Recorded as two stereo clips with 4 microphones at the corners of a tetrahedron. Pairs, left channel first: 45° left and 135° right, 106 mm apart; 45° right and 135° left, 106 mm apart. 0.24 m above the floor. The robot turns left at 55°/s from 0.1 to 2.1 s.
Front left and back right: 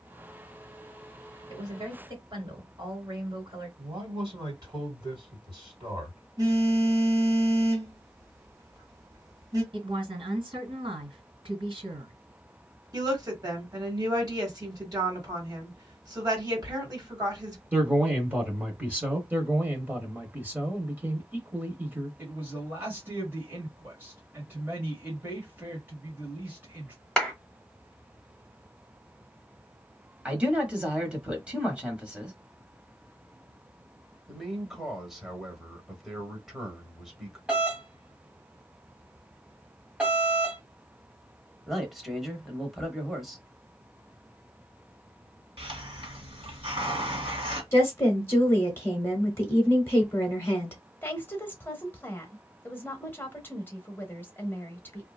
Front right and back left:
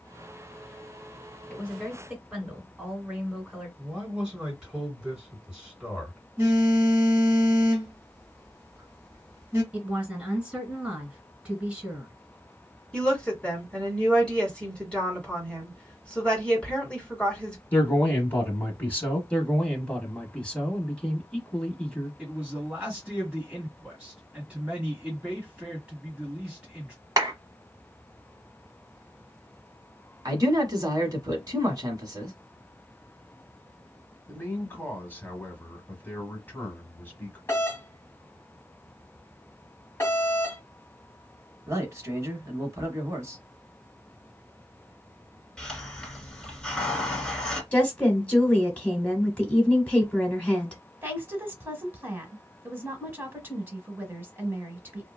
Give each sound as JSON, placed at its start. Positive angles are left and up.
{"t": 1.5, "sound": "a woman speaking", "azimuth_deg": -120, "distance_m": 2.0}
{"t": 3.8, "sound": "a man speaking", "azimuth_deg": -155, "distance_m": 2.0}
{"t": 6.4, "sound": "a phone buzzing", "azimuth_deg": -165, "distance_m": 1.6}
{"t": 9.7, "sound": "a woman speaking", "azimuth_deg": -150, "distance_m": 1.9}
{"t": 12.9, "sound": "a woman speaking", "azimuth_deg": -120, "distance_m": 1.7}
{"t": 17.7, "sound": "a man speaking", "azimuth_deg": -80, "distance_m": 1.1}
{"t": 19.3, "sound": "a man speaking", "azimuth_deg": -105, "distance_m": 0.9}
{"t": 22.2, "sound": "a man speaking", "azimuth_deg": -165, "distance_m": 1.5}
{"t": 27.2, "sound": "a clap", "azimuth_deg": 120, "distance_m": 1.1}
{"t": 30.2, "sound": "a man speaking", "azimuth_deg": 150, "distance_m": 1.3}
{"t": 34.3, "sound": "a man speaking", "azimuth_deg": -50, "distance_m": 1.2}
{"t": 37.5, "sound": "a doorbell", "azimuth_deg": -70, "distance_m": 1.6}
{"t": 41.7, "sound": "a man speaking", "azimuth_deg": 135, "distance_m": 1.0}
{"t": 45.6, "sound": "a hiss", "azimuth_deg": -130, "distance_m": 1.5}
{"t": 47.7, "sound": "a woman speaking", "azimuth_deg": 15, "distance_m": 1.1}
{"t": 51.0, "sound": "a woman speaking", "azimuth_deg": 90, "distance_m": 1.0}